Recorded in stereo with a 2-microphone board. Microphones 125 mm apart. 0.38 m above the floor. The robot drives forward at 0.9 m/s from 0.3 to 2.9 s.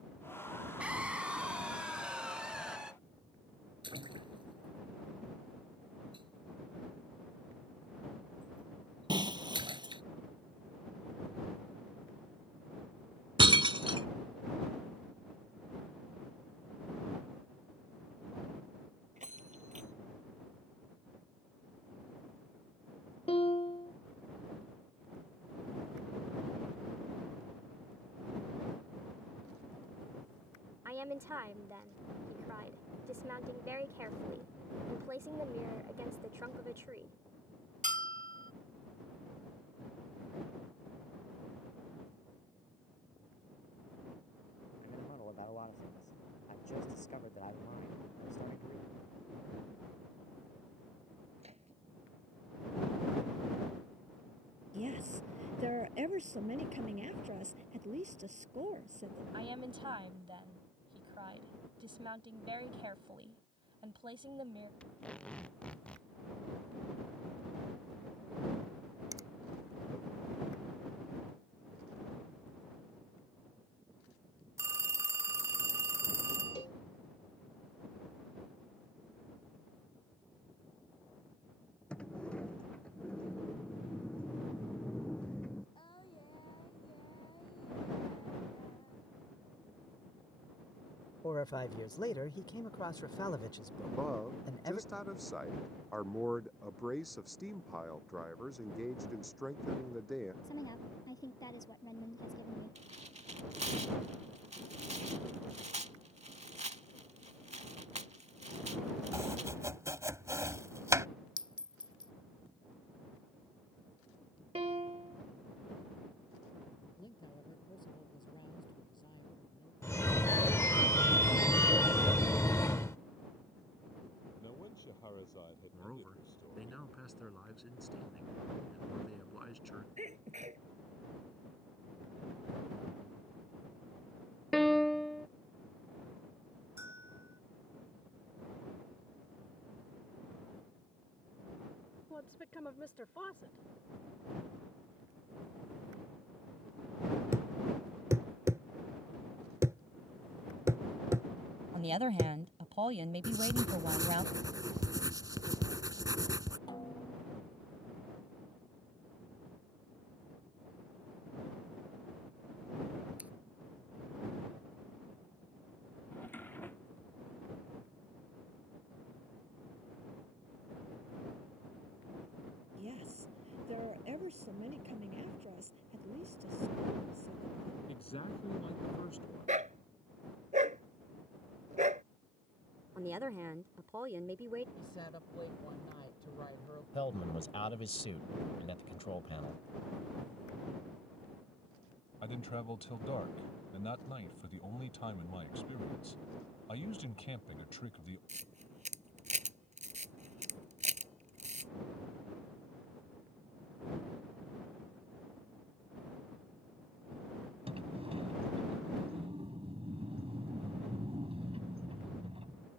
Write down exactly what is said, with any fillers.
I am in time, then, he cried, dismounting very carefully and placing the mirror against the trunk of a tree. I'm in a muddle about a lot of things. I've just discovered that I'm lying. I'm starting to read. Yes, there are ever so many coming after us, at least a score, said the... I am in time, then, he cried, dismounting very carefully and placing the mirror... Four or five years later, he came across Rafalovich's book. Above, and just out of sight, are moored a brace of steam pile drivers engaged in strengthening the dam. Summing up, I think that is what Redmond has given me. Moreover, they now pass their lives in standing, and were they obliged to... What's become of Mister Fawcett? On the other hand, Apollyon may be waiting for one around... Yes, there are ever so many coming after us, at least a score. Exactly like the first one. On the other hand, Apollyon may be waiting. He sat up late one night to write her. Feldman was out of his suit and at the control panel. I didn't travel till dark, and that night, for the only time in my experience, I used in camping a trick of the...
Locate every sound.
0.8 s a scream: 10° right (ahead or behind); by 2.9 s 5° right (ahead or behind)
3.8 s a splash: 40° right (ahead or behind)
9.1 s breaking glass: 40° right (ahead or behind)
13.4 s breaking glass: 45° right (ahead or behind)
19.2 s a bell: 85° right
23.3 s a piano: 50° left (ahead or behind)
30.9 s a woman speaking: 25° right (ahead or behind)
37.8 s a bell: 75° right (ahead or behind)
44.8 s a man speaking: 75° left (ahead or behind)
51.4 s a microwave: 60° right (ahead or behind)
54.7 s a woman speaking: 75° right (ahead or behind)
59.3 s a woman speaking: 45° right (ahead or behind)
64.8 s tape being pulled: 10° left (ahead or behind)
69.1 s a finger snap: 30° right (ahead or behind)
74.6 s a phone ringing: 25° right (ahead or behind)
76.5 s a cowbell: 35° left (ahead or behind)
81.9 s a sliding door: 10° left (ahead or behind)
85.8 s singing: 40° left (ahead or behind)
91.2 s a man speaking: 35° left (ahead or behind)
93.8 s a man speaking: centre (ahead or behind)
100.4 s a woman speaking: 30° left (ahead or behind)
102.8 s tearing paper: 65° right (ahead or behind)
109.1 s chopping: 25° right (ahead or behind)
111.4 s a clink: 40° left (ahead or behind)
114.5 s a piano: 50° right (ahead or behind)
117.0 s a man speaking: 35° left (ahead or behind)
119.8 s a phone ringing: 25° left (ahead or behind)
124.4 s a man speaking: 30° left (ahead or behind)
125.7 s a man speaking: centre (ahead or behind)
130.0 s a sneeze: 75° right (ahead or behind)
134.5 s a piano: centre (ahead or behind)
136.8 s a bell: 20° right (ahead or behind)
142.1 s a woman speaking: 15° left (ahead or behind)
147.3 s a thud: 25° right (ahead or behind)
151.7 s a woman speaking: 60° right (ahead or behind)
153.2 s writing: 30° right (ahead or behind)
156.7 s a snare drum: 35° left (ahead or behind)
163.2 s scissors: 10° right (ahead or behind)
166.1 s a drawer: 15° left (ahead or behind)
172.8 s a woman speaking: 60° right (ahead or behind)
177.9 s a man speaking: 55° left (ahead or behind)
179.5 s a dog barking: 85° right
182.9 s a woman speaking: 20° right (ahead or behind)
184.8 s a woman speaking: 40° left (ahead or behind)
186.9 s a man speaking: 55° left (ahead or behind)
192.2 s a man speaking: 55° left (ahead or behind)
198.3 s a camera shutter: 75° right (ahead or behind)
207.7 s a sliding door: 55° right (ahead or behind)